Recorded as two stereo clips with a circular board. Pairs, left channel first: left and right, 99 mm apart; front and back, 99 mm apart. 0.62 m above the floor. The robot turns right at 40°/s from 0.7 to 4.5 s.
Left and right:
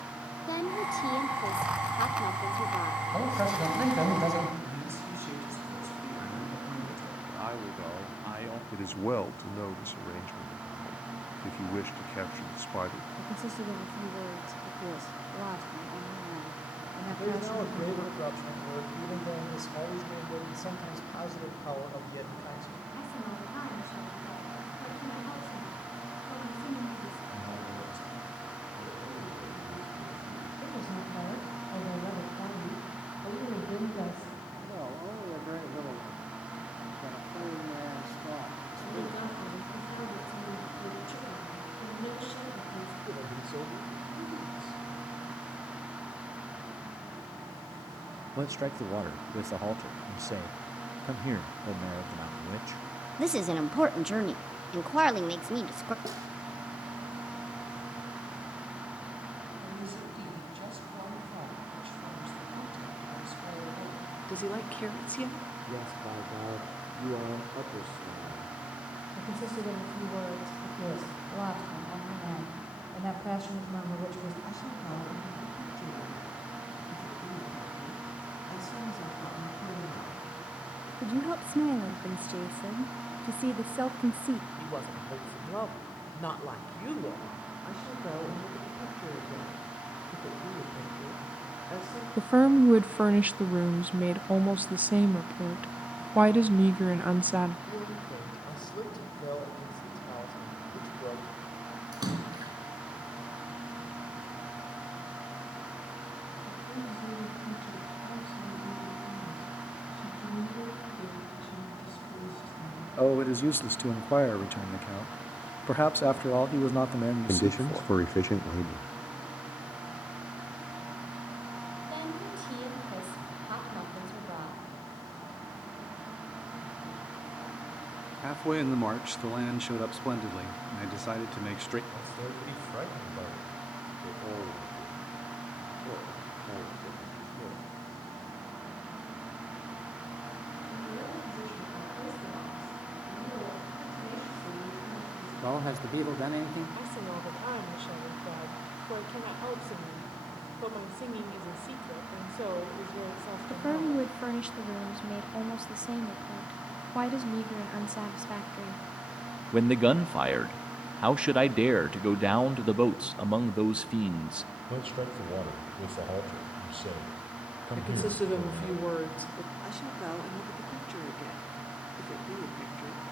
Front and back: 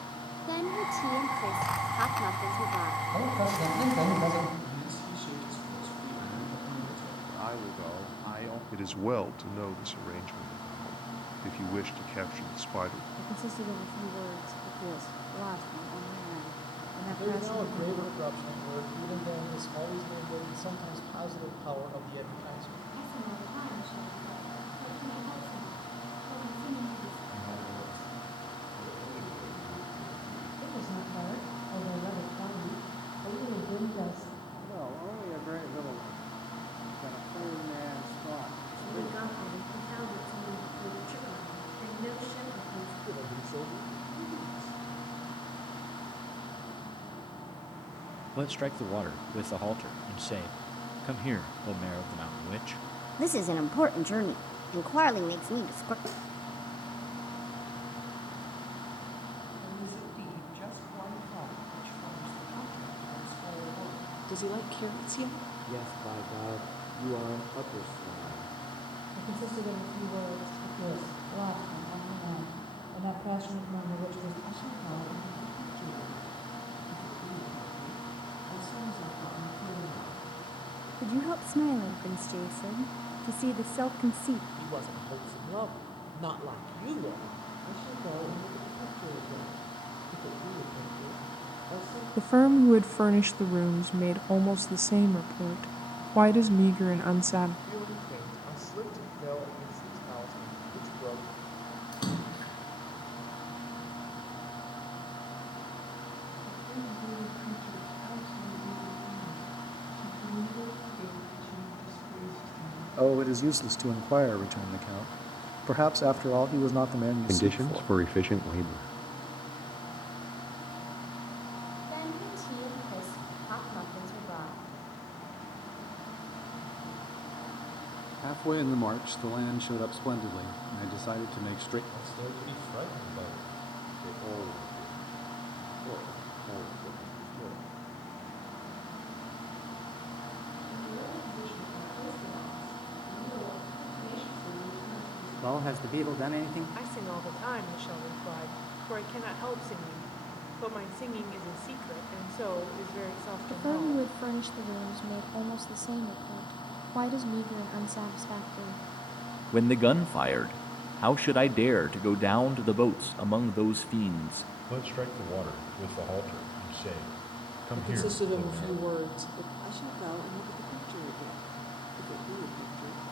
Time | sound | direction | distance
0.5 | a woman speaking | 45° left | 1.5 m
3.1 | a man speaking | 175° left | 4.5 m
4.6 | a man speaking | 155° right | 7.5 m
7.3 | a man speaking | 140° right | 0.9 m
8.7 | a man speaking | 110° left | 0.6 m
13.2 | a woman speaking | 135° right | 0.8 m
17.1 | a man speaking | 145° left | 4 m
22.9 | a woman speaking | 155° left | 7.5 m
27.3 | a man speaking | 105° right | 6.5 m
30.6 | a woman speaking | 50° left | 4 m
34.6 | a man speaking | 125° right | 1.6 m
38.8 | a woman speaking | 115° left | 9 m
43.0 | a man speaking | 120° right | 2 m
48.4 | a man speaking | 95° right | 0.6 m
53.2 | a woman speaking | 15° right | 0.7 m
56.0 | a snare drum | 130° right | 1.9 m
59.6 | a woman speaking | 70° right | 4.5 m
64.3 | a woman speaking | 20° left | 1.5 m
65.7 | a man speaking | 115° right | 1.8 m
69.2 | a woman speaking | 175° right | 2.5 m
74.4 | a woman speaking | 40° left | 4.5 m
81.0 | a woman speaking | 145° right | 0.8 m
84.6 | a woman speaking | 165° left | 2 m
87.7 | a woman speaking | 170° right | 3 m
92.2 | a woman speaking | 150° right | 0.6 m
97.7 | a man speaking | 55° left | 3 m
101.9 | a splash | 40° right | 4 m
106.5 | a woman speaking | 80° left | 4.5 m
113.0 | a man speaking | 145° left | 0.8 m
117.3 | a man speaking | 115° left | 0.6 m
121.9 | a woman speaking | 50° right | 3.5 m
128.2 | a man speaking | 5° right | 0.9 m
131.9 | a man speaking | 155° right | 4 m
134.0 | a man speaking | 120° right | 1.7 m
140.7 | a woman speaking | 25° right | 8.5 m
145.4 | a man speaking | 125° right | 1.6 m
146.8 | a woman speaking | 85° right | 2.5 m
153.5 | a woman speaking | 165° right | 1.0 m
159.5 | a man speaking | 30° right | 0.6 m
164.7 | a man speaking | 105° right | 3 m
167.8 | a woman speaking | 165° left | 2.5 m
169.6 | a woman speaking | 170° right | 1.8 m